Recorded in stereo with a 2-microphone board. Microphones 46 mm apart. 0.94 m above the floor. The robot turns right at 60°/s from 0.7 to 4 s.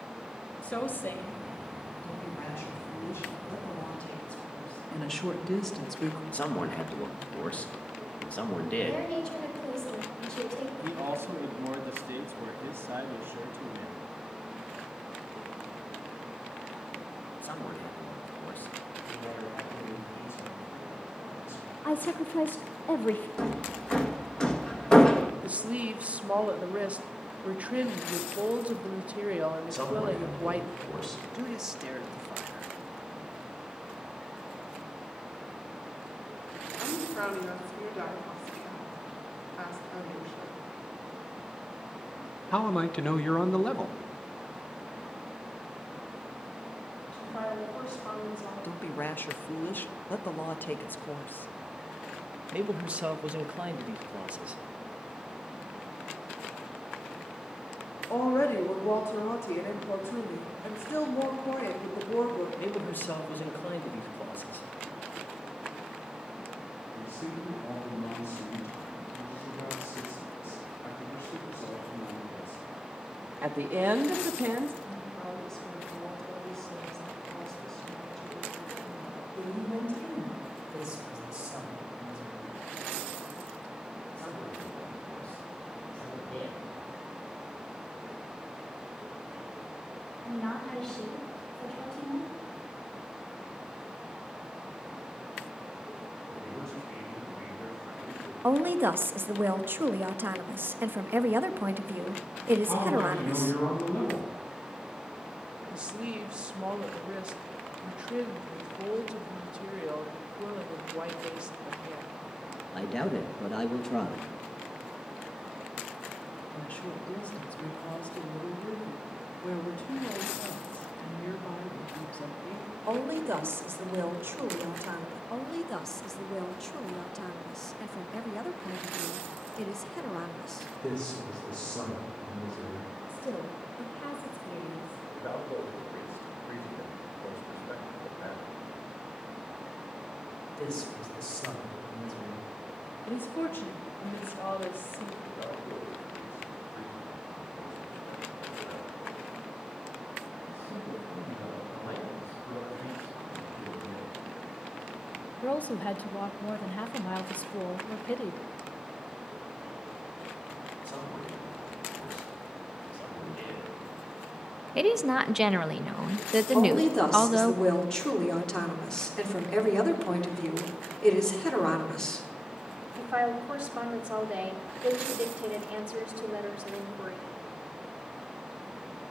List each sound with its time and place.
0.6 s a woman speaking: 30° left, 1.7 m; by 1.5 s 80° left, 1.7 m
2.0 s a woman speaking: 30° left, 5.5 m; by 4.8 s 150° left, 5.5 m
4.9 s a woman speaking: 10° left (ahead or behind), 1.5 m
6.3 s a man speaking: 30° left (ahead or behind), 1.4 m
8.8 s a woman speaking: 15° left (ahead or behind), 4.5 m
10.8 s a man speaking: 60° right (ahead or behind), 1.4 m
17.4 s a man speaking: 45° left (ahead or behind), 1.5 m
19.1 s a man speaking: 80° left, 6.5 m
21.8 s a woman speaking: 45° left (ahead or behind), 0.5 m
23.4 s hammering: 15° left (ahead or behind), 1.0 m
25.4 s a woman speaking: 35° right (ahead or behind), 0.8 m
29.7 s a man speaking: 20° left (ahead or behind), 3.5 m
31.3 s a man speaking: 10° right (ahead or behind), 1.0 m
36.8 s a woman speaking: 10° left (ahead or behind), 2.5 m
42.5 s a man speaking: 20° left (ahead or behind), 0.7 m
47.1 s a woman speaking: 40° left (ahead or behind), 6 m
48.6 s a woman speaking: 50° left (ahead or behind), 0.7 m
52.5 s a man speaking: 30° right (ahead or behind), 0.7 m
58.1 s a woman speaking: 75° left (ahead or behind), 1.3 m
62.6 s a man speaking: 45° left (ahead or behind), 1.8 m
67.0 s a man speaking: 75° left (ahead or behind), 3 m
73.4 s a woman speaking: 35° right (ahead or behind), 0.6 m
74.8 s a woman speaking: 15° left (ahead or behind), 7.5 m
79.3 s a woman speaking: 35° left (ahead or behind), 8 m
80.7 s a man speaking: 15° right (ahead or behind), 5.5 m
84.2 s a man speaking: 30° left (ahead or behind), 2.5 m
90.2 s a woman speaking: 15° left (ahead or behind), 3 m
96.3 s a man speaking: 10° left (ahead or behind), 3 m
98.4 s a woman speaking: 55° right (ahead or behind), 0.7 m
102.7 s a man speaking: 55° left (ahead or behind), 6 m
105.7 s a woman speaking: 25° right (ahead or behind), 1.2 m
112.7 s a man speaking: 10° left (ahead or behind), 1.0 m
116.5 s a woman speaking: 30° left (ahead or behind), 1.4 m
122.9 s a woman speaking: 55° right (ahead or behind), 1.3 m
125.3 s a woman speaking: 10° left (ahead or behind), 0.8 m
130.8 s a man speaking: 25° left (ahead or behind), 3.5 m
133.1 s a woman speaking: 50° left (ahead or behind), 1.5 m
135.1 s a man speaking: 80° left, 3.5 m
140.6 s a man speaking: 30° left (ahead or behind), 5 m
143.1 s a woman speaking: 55° left (ahead or behind), 1.9 m
145.2 s a man speaking: 80° left, 4.5 m
150.4 s a man speaking: 65° left (ahead or behind), 7.5 m
155.4 s a woman speaking: 35° left (ahead or behind), 0.6 m
160.8 s a man speaking: 40° left (ahead or behind), 4.5 m
164.8 s a woman speaking: 10° right (ahead or behind), 0.5 m
166.5 s a woman speaking: 15° left (ahead or behind), 2.5 m
173.0 s a woman speaking: 25° right (ahead or behind), 2 m